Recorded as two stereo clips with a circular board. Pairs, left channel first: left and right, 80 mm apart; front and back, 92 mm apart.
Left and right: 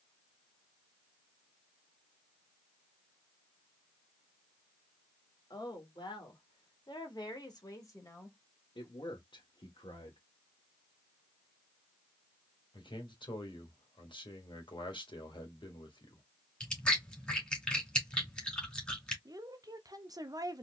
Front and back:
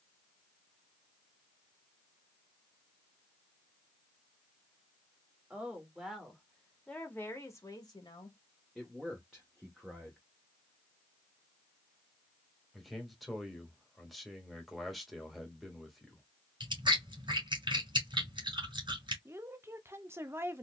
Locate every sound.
5.5 s a woman speaking: 105° left, 2 m; by 8.4 s 30° left, 1.6 m
8.8 s a man speaking: 95° left, 1.3 m
12.7 s a man speaking: 90° left, 1.8 m
16.6 s chewing: 165° left, 2.5 m
19.2 s a woman speaking: 120° right, 0.6 m